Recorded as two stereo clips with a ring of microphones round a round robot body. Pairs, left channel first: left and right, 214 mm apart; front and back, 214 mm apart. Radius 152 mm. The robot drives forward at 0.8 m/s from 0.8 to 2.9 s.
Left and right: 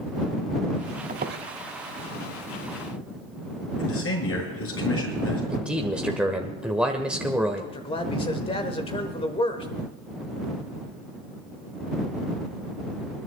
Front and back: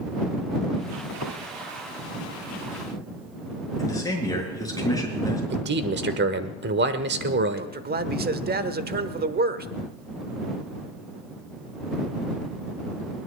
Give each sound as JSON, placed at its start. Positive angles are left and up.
{"t": 1.1, "sound": "a squeak", "azimuth_deg": -30, "distance_m": 0.8}
{"t": 3.8, "sound": "a man speaking", "azimuth_deg": 75, "distance_m": 6.0}
{"t": 5.5, "sound": "a man speaking", "azimuth_deg": -175, "distance_m": 1.2}
{"t": 7.6, "sound": "a man speaking", "azimuth_deg": 155, "distance_m": 1.1}